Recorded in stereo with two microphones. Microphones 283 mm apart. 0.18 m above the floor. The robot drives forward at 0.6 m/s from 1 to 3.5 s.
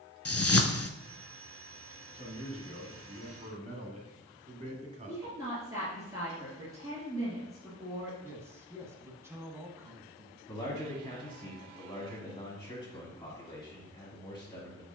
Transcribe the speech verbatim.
Some years ago, the Emperor Menelik, who made the He had custom. not sat beside her for ten minutes before. Yes, yes, but Charles all comes from The larger the county seat, the larger the non church going population, and the more stubborn the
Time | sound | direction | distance
0.2 | a whoosh | 55° left (ahead or behind) | 0.6 m
2.1 | a man speaking | 25° right (ahead or behind) | 1.7 m
5.1 | a woman speaking | 10° right (ahead or behind) | 3 m
8.2 | a man speaking | 10° right (ahead or behind) | 1.1 m
10.5 | a man speaking | 15° left (ahead or behind) | 1.5 m